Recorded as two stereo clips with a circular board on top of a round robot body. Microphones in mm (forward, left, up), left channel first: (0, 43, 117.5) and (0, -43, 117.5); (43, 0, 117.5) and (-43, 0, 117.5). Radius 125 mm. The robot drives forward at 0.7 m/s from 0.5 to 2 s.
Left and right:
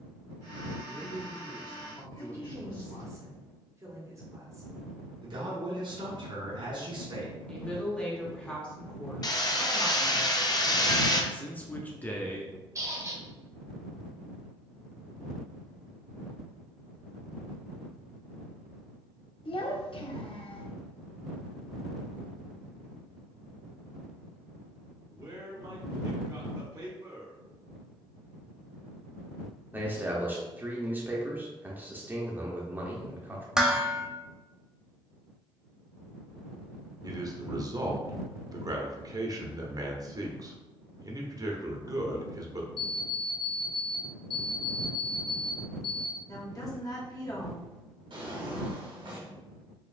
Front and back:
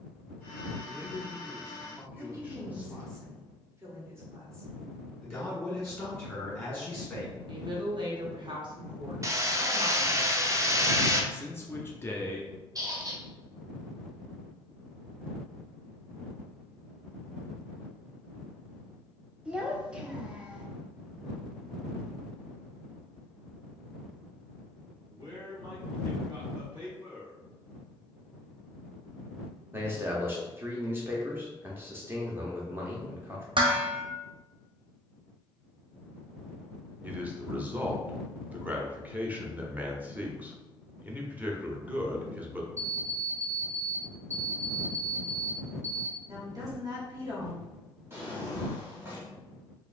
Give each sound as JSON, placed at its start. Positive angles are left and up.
{"t": 0.8, "sound": "a man speaking", "azimuth_deg": 85, "distance_m": 2.0}
{"t": 2.2, "sound": "a woman speaking", "azimuth_deg": -130, "distance_m": 1.8}
{"t": 5.2, "sound": "a man speaking", "azimuth_deg": -85, "distance_m": 1.6}
{"t": 7.5, "sound": "a woman speaking", "azimuth_deg": 165, "distance_m": 1.3}
{"t": 9.2, "sound": "hammering", "azimuth_deg": 130, "distance_m": 0.6}
{"t": 11.3, "sound": "a man speaking", "azimuth_deg": 35, "distance_m": 1.1}
{"t": 12.8, "sound": "a squeak", "azimuth_deg": -140, "distance_m": 1.0}
{"t": 19.4, "sound": "a child speaking", "azimuth_deg": 100, "distance_m": 0.9}
{"t": 25.1, "sound": "a man speaking", "azimuth_deg": -130, "distance_m": 1.6}
{"t": 29.7, "sound": "a man speaking", "azimuth_deg": -140, "distance_m": 1.0}
{"t": 33.6, "sound": "dishes clattering", "azimuth_deg": -175, "distance_m": 0.8}
{"t": 37.0, "sound": "a man speaking", "azimuth_deg": -115, "distance_m": 1.0}
{"t": 42.8, "sound": "an alarm clock", "azimuth_deg": 120, "distance_m": 0.7}
{"t": 46.3, "sound": "a woman speaking", "azimuth_deg": 135, "distance_m": 1.7}
{"t": 48.1, "sound": "a drawer", "azimuth_deg": -115, "distance_m": 1.6}